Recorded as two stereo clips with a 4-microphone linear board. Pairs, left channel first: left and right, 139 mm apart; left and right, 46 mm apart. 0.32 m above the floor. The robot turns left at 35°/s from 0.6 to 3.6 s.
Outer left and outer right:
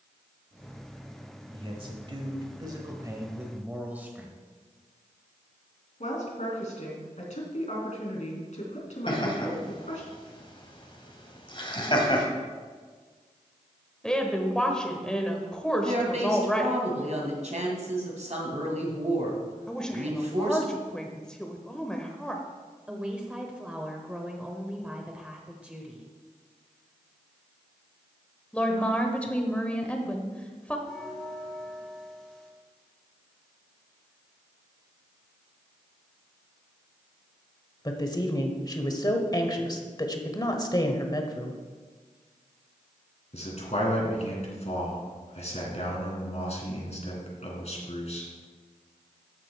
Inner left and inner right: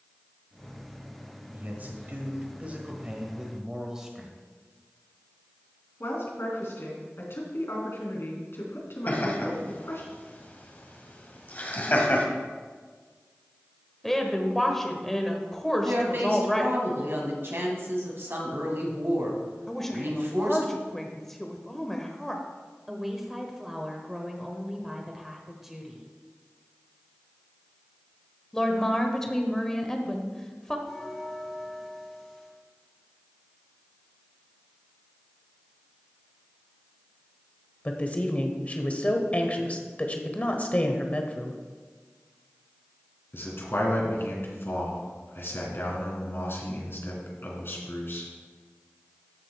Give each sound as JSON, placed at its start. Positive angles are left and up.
{"t": 1.5, "sound": "a man speaking", "azimuth_deg": -90, "distance_m": 1.5}
{"t": 6.0, "sound": "a woman speaking", "side_deg": 60, "distance_m": 3.0}
{"t": 9.1, "sound": "laughter", "side_deg": 40, "distance_m": 2.0}
{"t": 14.0, "sound": "a woman speaking", "side_deg": 5, "distance_m": 1.3}
{"t": 15.8, "sound": "a woman speaking", "side_deg": -60, "distance_m": 2.5}
{"t": 19.7, "sound": "a woman speaking", "side_deg": 5, "distance_m": 0.9}
{"t": 22.9, "sound": "a woman speaking", "side_deg": -10, "distance_m": 1.0}
{"t": 28.5, "sound": "a woman speaking", "side_deg": 10, "distance_m": 1.1}
{"t": 30.9, "sound": "a bell", "side_deg": 5, "distance_m": 3.0}
{"t": 37.9, "sound": "a woman speaking", "side_deg": 30, "distance_m": 1.1}
{"t": 43.3, "sound": "a man speaking", "side_deg": 55, "distance_m": 3.0}